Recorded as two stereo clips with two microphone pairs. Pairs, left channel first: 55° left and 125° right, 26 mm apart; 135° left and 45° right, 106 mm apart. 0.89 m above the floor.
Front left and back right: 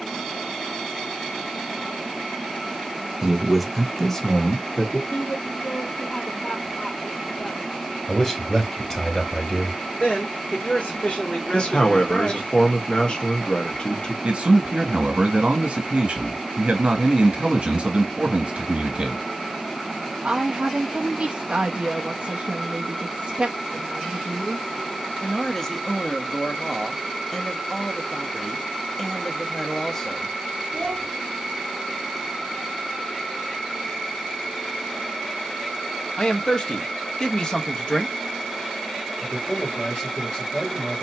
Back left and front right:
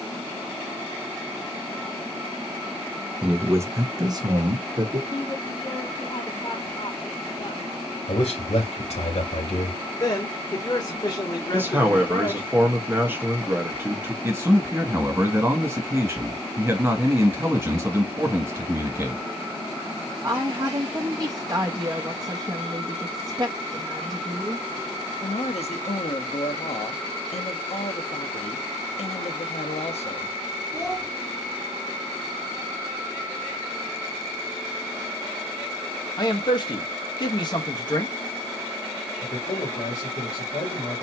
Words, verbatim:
And it was at this moment that the... He was observed to have a backpack with his gun. I wish he'd left you tied up, I do. Then, if you're sufficiently dressed... This, however, is a form of national ingratitude to... It soon appeared, however, that on this occasion he had not any intelligence of importance to communicate. I haven't the least idea what such young ladies expect the man to do. Bernard is the owner of Gore Hall, and of all the property, and of the title also. Well, I am thirsty. Give me something to drink. The full price includes the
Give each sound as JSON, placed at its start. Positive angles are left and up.
{"t": 3.2, "sound": "a man speaking", "azimuth_deg": -100, "distance_m": 0.7}
{"t": 5.1, "sound": "a woman speaking", "azimuth_deg": 95, "distance_m": 2.5}
{"t": 8.1, "sound": "a man speaking", "azimuth_deg": 125, "distance_m": 2.5}
{"t": 10.0, "sound": "a man speaking", "azimuth_deg": 85, "distance_m": 2.0}
{"t": 11.5, "sound": "a man speaking", "azimuth_deg": 20, "distance_m": 1.2}
{"t": 14.2, "sound": "a man speaking", "azimuth_deg": -105, "distance_m": 1.6}
{"t": 20.2, "sound": "a woman speaking", "azimuth_deg": -90, "distance_m": 0.6}
{"t": 25.2, "sound": "a man speaking", "azimuth_deg": 130, "distance_m": 0.9}
{"t": 30.7, "sound": "a child speaking", "azimuth_deg": 85, "distance_m": 3.0}
{"t": 36.2, "sound": "a man speaking", "azimuth_deg": 105, "distance_m": 1.2}
{"t": 39.2, "sound": "a man speaking", "azimuth_deg": 80, "distance_m": 2.0}